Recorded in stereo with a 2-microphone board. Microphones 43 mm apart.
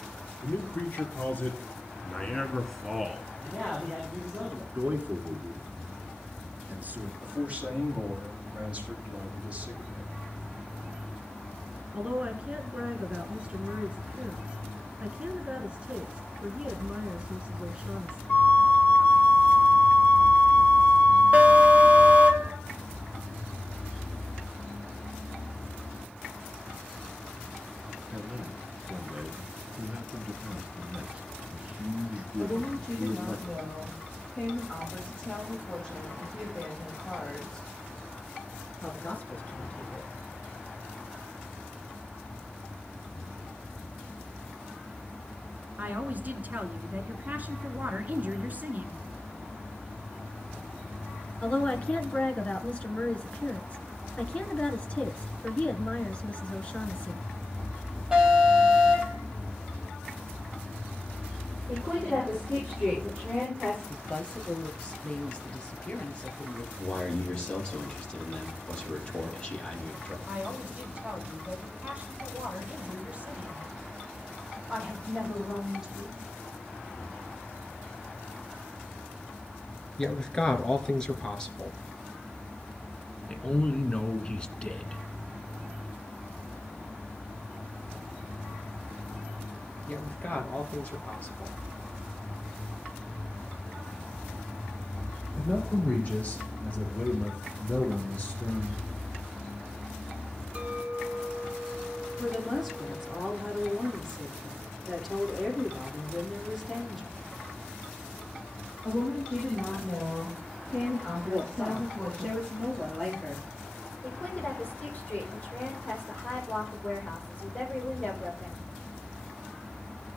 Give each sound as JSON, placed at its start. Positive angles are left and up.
{"t": 0.4, "sound": "a man speaking", "side_deg": 55, "distance_m": 2.0}
{"t": 3.4, "sound": "a man speaking", "side_deg": -5, "distance_m": 5.5}
{"t": 4.8, "sound": "a man speaking", "side_deg": -40, "distance_m": 2.0}
{"t": 7.2, "sound": "a man speaking", "side_deg": -30, "distance_m": 4.0}
{"t": 11.9, "sound": "a woman speaking", "side_deg": -30, "distance_m": 1.4}
{"t": 18.3, "sound": "a flute", "side_deg": 40, "distance_m": 0.6}
{"t": 21.3, "sound": "an alarm", "side_deg": -40, "distance_m": 1.4}
{"t": 28.1, "sound": "a man speaking", "side_deg": -20, "distance_m": 2.0}
{"t": 32.4, "sound": "a woman speaking", "side_deg": 15, "distance_m": 6.5}
{"t": 38.8, "sound": "a man speaking", "side_deg": 40, "distance_m": 2.0}
{"t": 45.8, "sound": "a woman speaking", "side_deg": -40, "distance_m": 2.0}
{"t": 51.4, "sound": "a woman speaking", "side_deg": 30, "distance_m": 1.8}
{"t": 58.1, "sound": "an alarm", "side_deg": -15, "distance_m": 6.0}
{"t": 61.7, "sound": "a woman speaking", "side_deg": 20, "distance_m": 7.5}
{"t": 63.9, "sound": "a woman speaking", "side_deg": 30, "distance_m": 2.0}
{"t": 66.8, "sound": "a man speaking", "side_deg": 20, "distance_m": 4.5}
{"t": 70.3, "sound": "a woman speaking", "side_deg": -30, "distance_m": 4.5}
{"t": 74.7, "sound": "a woman speaking", "side_deg": -10, "distance_m": 6.5}
{"t": 80.0, "sound": "a man speaking", "side_deg": 20, "distance_m": 1.9}
{"t": 83.3, "sound": "a man speaking", "side_deg": 25, "distance_m": 1.4}
{"t": 89.9, "sound": "a man speaking", "side_deg": 35, "distance_m": 2.5}
{"t": 95.4, "sound": "a man speaking", "side_deg": 35, "distance_m": 7.0}
{"t": 100.5, "sound": "a clink", "side_deg": -25, "distance_m": 1.1}
{"t": 102.2, "sound": "a woman speaking", "side_deg": 0, "distance_m": 5.0}
{"t": 108.8, "sound": "a woman speaking", "side_deg": 15, "distance_m": 6.0}
{"t": 111.2, "sound": "a woman speaking", "side_deg": 15, "distance_m": 7.0}
{"t": 114.0, "sound": "a woman speaking", "side_deg": 35, "distance_m": 4.5}